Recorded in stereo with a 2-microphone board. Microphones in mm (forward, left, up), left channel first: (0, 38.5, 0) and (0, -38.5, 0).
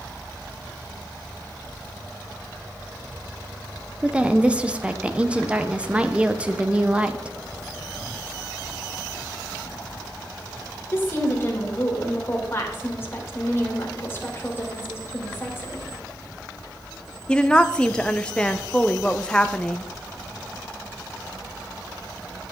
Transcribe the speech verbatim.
Who then in this respect the ancient darkness might yield to the new light? This seems a general rule in the whole class in respect to the numerological structural differences between the sexes. He did not seem to understand fully what was happening.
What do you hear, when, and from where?
4.0 s a woman speaking: 15° right (ahead or behind), 0.7 m
10.9 s a woman speaking: 30° left (ahead or behind), 2.5 m
17.3 s a woman speaking: 15° left (ahead or behind), 0.6 m